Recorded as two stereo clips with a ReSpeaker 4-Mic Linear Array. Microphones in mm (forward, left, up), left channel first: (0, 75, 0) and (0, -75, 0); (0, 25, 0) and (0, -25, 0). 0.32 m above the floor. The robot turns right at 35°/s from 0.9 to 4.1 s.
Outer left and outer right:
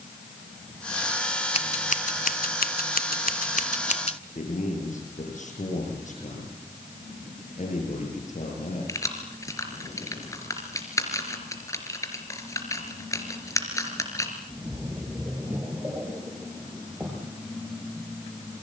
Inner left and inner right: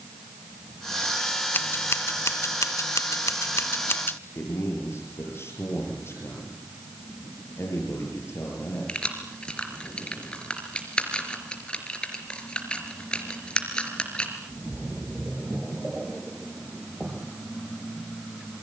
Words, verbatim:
It means that a storm has come. Everybody is going out.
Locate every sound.
1.5 s scissors: 45° left (ahead or behind), 0.9 m
4.3 s a man speaking: 55° left (ahead or behind), 7 m
8.9 s keys jangling: 20° left (ahead or behind), 3.5 m
14.5 s a splash: 10° right (ahead or behind), 7 m